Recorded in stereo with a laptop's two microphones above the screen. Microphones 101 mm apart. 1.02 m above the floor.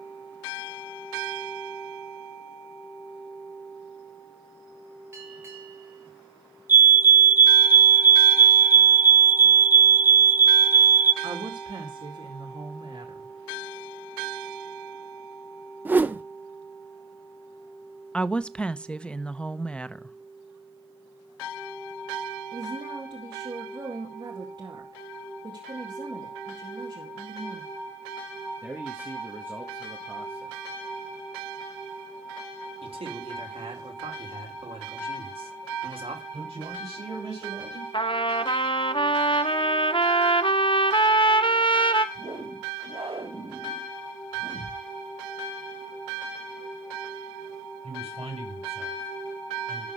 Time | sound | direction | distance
5.1 | a bell | 25° right (ahead or behind) | 4 m
6.7 | a fire alarm | 25° right (ahead or behind) | 1.6 m
11.2 | a woman speaking | 70° right (ahead or behind) | 2.0 m
15.8 | a whoosh | 20° right (ahead or behind) | 0.7 m
18.1 | a woman speaking | 10° left (ahead or behind) | 0.8 m
22.5 | a woman speaking | 50° right (ahead or behind) | 1.9 m
28.6 | a man speaking | 20° right (ahead or behind) | 1.5 m
32.8 | a man speaking | 75° right (ahead or behind) | 3 m
36.3 | a man speaking | 75° right (ahead or behind) | 7.5 m
37.9 | a trumpet | 55° left (ahead or behind) | 0.6 m
42.1 | a whoosh | 70° right (ahead or behind) | 5 m
47.8 | a man speaking | 80° right | 6.5 m